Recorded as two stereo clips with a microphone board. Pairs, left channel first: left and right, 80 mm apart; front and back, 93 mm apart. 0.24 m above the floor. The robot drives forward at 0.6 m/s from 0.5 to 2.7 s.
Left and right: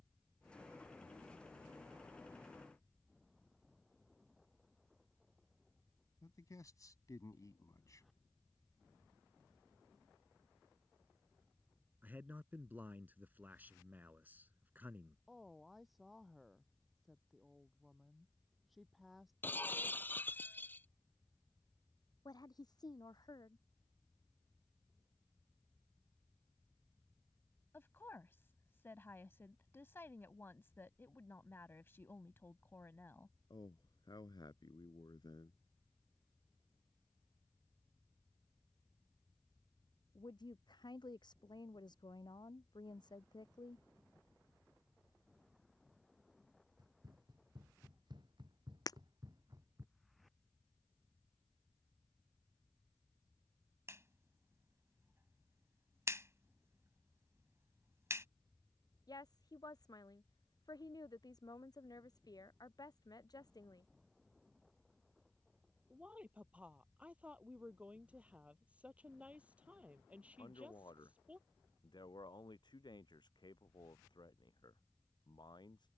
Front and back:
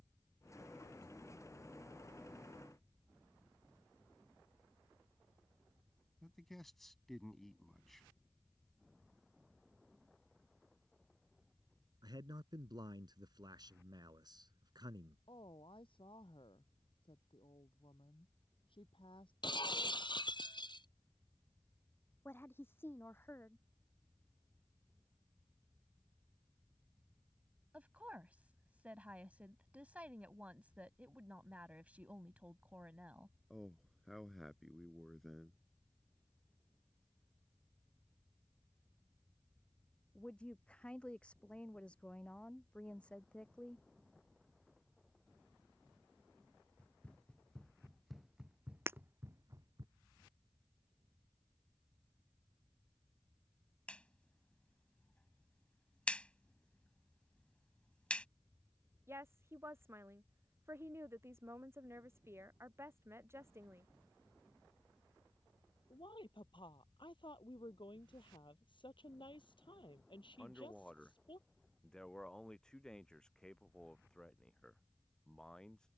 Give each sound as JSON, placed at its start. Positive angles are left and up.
{"t": 6.2, "sound": "a man speaking", "azimuth_deg": 85}
{"t": 12.0, "sound": "a man speaking", "azimuth_deg": -155}
{"t": 15.3, "sound": "a woman speaking", "azimuth_deg": -5}
{"t": 19.4, "sound": "breaking glass", "azimuth_deg": 25}
{"t": 22.2, "sound": "a woman speaking", "azimuth_deg": 65}
{"t": 27.7, "sound": "a woman speaking", "azimuth_deg": 115}
{"t": 33.5, "sound": "a man speaking", "azimuth_deg": 85}
{"t": 40.1, "sound": "a woman speaking", "azimuth_deg": 75}
{"t": 46.8, "sound": "running footsteps", "azimuth_deg": -75}
{"t": 48.9, "sound": "breaking glass", "azimuth_deg": 115}
{"t": 53.9, "sound": "a clap", "azimuth_deg": -70}
{"t": 59.1, "sound": "a woman speaking", "azimuth_deg": 120}
{"t": 65.9, "sound": "a woman speaking", "azimuth_deg": -20}
{"t": 70.4, "sound": "a man speaking", "azimuth_deg": 80}